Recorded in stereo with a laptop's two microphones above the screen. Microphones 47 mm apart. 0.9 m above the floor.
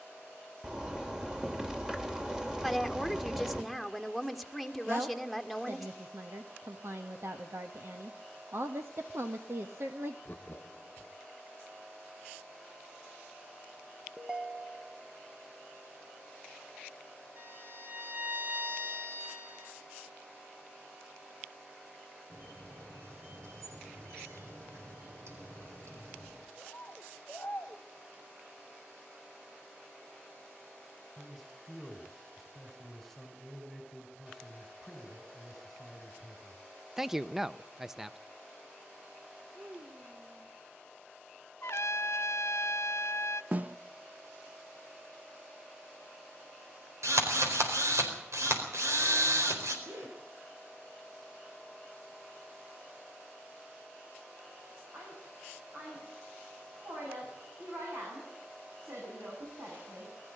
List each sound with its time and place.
0.6 s a zipper: 10° right (ahead or behind), 1.9 m
2.6 s a woman speaking: centre (ahead or behind), 2.0 m
4.9 s a woman speaking: 60° right (ahead or behind), 1.3 m
10.2 s laughter: 35° left (ahead or behind), 1.1 m
14.2 s a ringtone: 15° right (ahead or behind), 1.1 m
17.4 s a violin: 45° right (ahead or behind), 4 m
22.3 s a squeak: 65° right (ahead or behind), 5 m
26.6 s a bird: 30° left (ahead or behind), 2 m
31.2 s a man speaking: 5° right (ahead or behind), 3.5 m
37.0 s a man speaking: 10° right (ahead or behind), 0.7 m
39.5 s a child speaking: 45° right (ahead or behind), 1.8 m
41.6 s a trumpet: 75° left (ahead or behind), 0.8 m
43.5 s a snare drum: 30° right (ahead or behind), 0.6 m
47.0 s a drill: 80° right, 4.5 m
49.9 s a gasp: 75° right (ahead or behind), 7.5 m
54.9 s a woman speaking: 60° right (ahead or behind), 9 m